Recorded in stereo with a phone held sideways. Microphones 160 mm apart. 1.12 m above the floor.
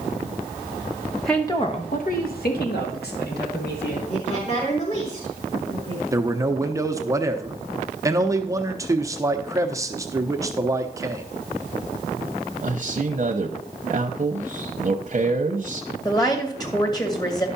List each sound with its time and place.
1.2 s a woman speaking: centre (ahead or behind), 0.9 m; by 4.0 s 85° left, 4 m
4.1 s a woman speaking: 45° left (ahead or behind), 3.5 m
6.1 s a man speaking: 20° right (ahead or behind), 0.8 m
12.6 s a man speaking: 45° right (ahead or behind), 0.8 m
16.1 s a woman speaking: 25° left (ahead or behind), 2 m